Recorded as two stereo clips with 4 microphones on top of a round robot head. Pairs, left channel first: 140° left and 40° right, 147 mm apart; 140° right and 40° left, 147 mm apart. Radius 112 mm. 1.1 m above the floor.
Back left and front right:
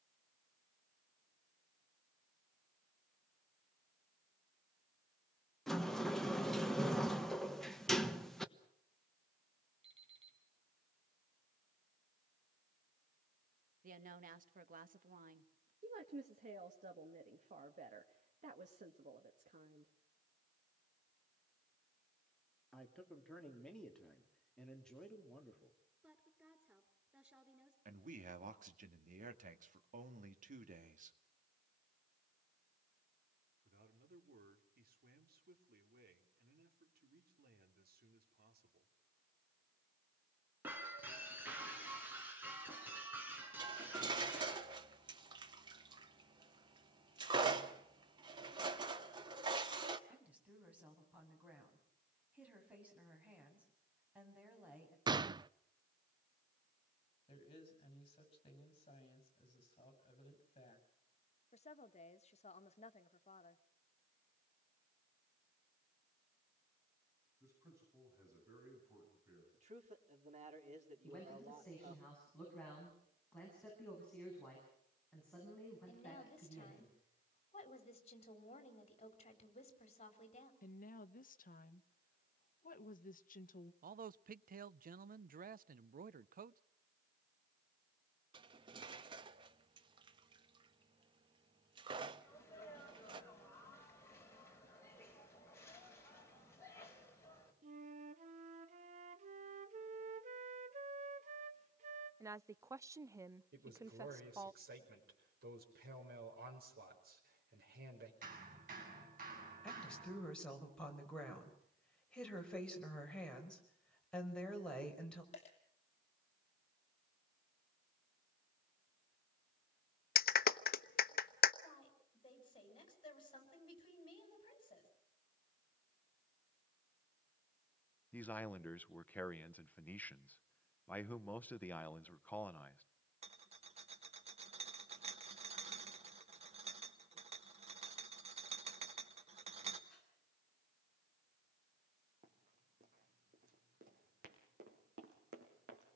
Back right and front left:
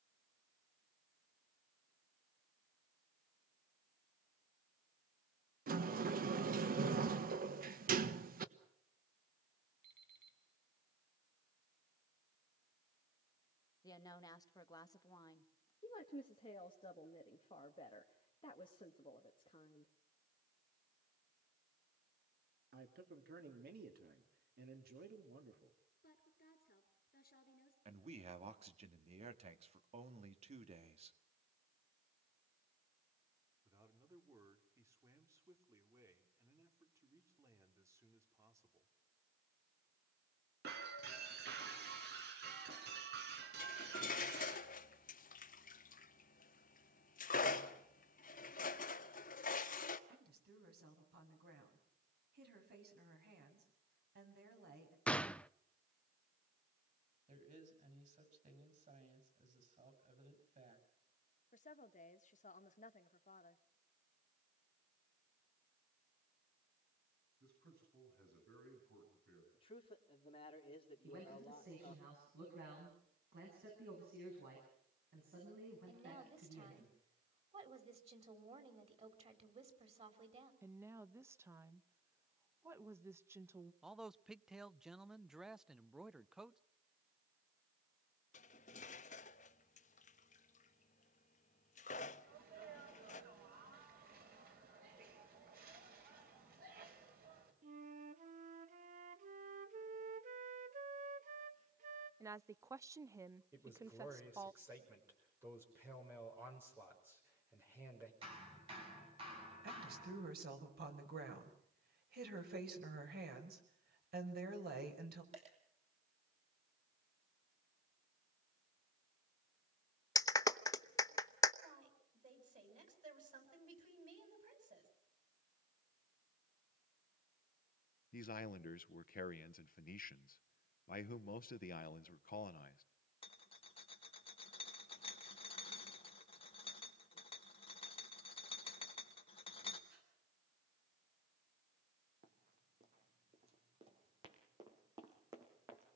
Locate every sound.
5.7 s a sliding door: 50° left, 1.3 m
9.8 s an alarm clock: 10° left, 5 m
13.8 s a woman speaking: 70° right, 1.4 m
15.8 s a woman speaking: 80° right, 1.5 m
22.7 s a man speaking: 50° left, 2.5 m
26.0 s a woman speaking: 125° right, 4 m
27.9 s a man speaking: 5° right, 1.9 m
33.6 s a man speaking: 30° right, 3.5 m
40.6 s breaking glass: 35° left, 4 m
43.6 s cutlery clinking: 105° right, 1.4 m
50.1 s a woman speaking: 40° left, 7 m
55.1 s a gunshot: 65° right, 0.6 m
57.3 s a woman speaking: 85° left, 7.5 m
61.5 s a woman speaking: 175° right, 1.2 m
67.4 s a man speaking: 30° left, 9.5 m
69.5 s a man speaking: 85° right, 3.5 m
71.0 s a man speaking: 55° left, 9.5 m
75.9 s a woman speaking: 90° left, 4.5 m
80.6 s a woman speaking: 115° left, 1.1 m
83.8 s a man speaking: 45° right, 0.7 m
88.3 s cutlery clinking: 100° right, 0.6 m
92.2 s a sneeze: 65° left, 5 m
97.6 s a flute: straight ahead, 0.8 m
102.2 s a woman speaking: straight ahead, 0.6 m
103.5 s a man speaking: 35° right, 5 m
108.2 s hammering: 15° right, 7 m
109.6 s a woman speaking: 55° left, 5.5 m
115.3 s a dropped coin: 90° left, 2.5 m
120.2 s a clap: 155° left, 0.9 m
121.6 s a woman speaking: 80° left, 8 m
128.1 s a man speaking: 145° right, 0.8 m
133.2 s a rattle: 85° right, 2.5 m
139.9 s breathing: 50° left, 9.5 m
142.2 s running footsteps: 5° left, 2.5 m; by 146.0 s 35° right, 3.5 m